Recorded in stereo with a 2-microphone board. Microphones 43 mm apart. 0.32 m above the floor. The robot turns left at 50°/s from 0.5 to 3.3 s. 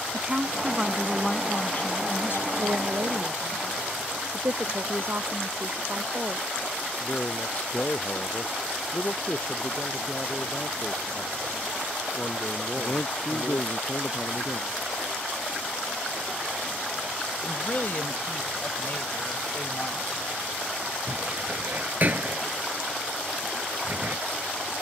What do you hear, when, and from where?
0.1 s a woman speaking: 160° right; by 2.5 s 105° left
2.6 s a woman speaking: 85° right; by 6.4 s 60° right (ahead or behind)
7.0 s a man speaking: 40° left (ahead or behind)
12.8 s a man speaking: 65° left (ahead or behind)
17.4 s a woman speaking: 45° left (ahead or behind)
21.1 s a cupboard door: 45° right (ahead or behind)